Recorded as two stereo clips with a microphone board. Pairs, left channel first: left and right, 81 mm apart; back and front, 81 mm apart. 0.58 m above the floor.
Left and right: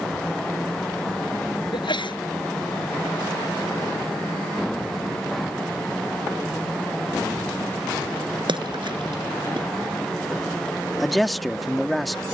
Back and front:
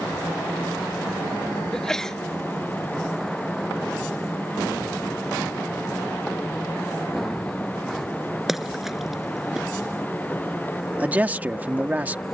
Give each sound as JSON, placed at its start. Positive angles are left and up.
{"t": 1.7, "sound": "a sneeze", "azimuth_deg": 100}
{"t": 8.5, "sound": "a splash", "azimuth_deg": -85}
{"t": 11.0, "sound": "a man speaking", "azimuth_deg": 0}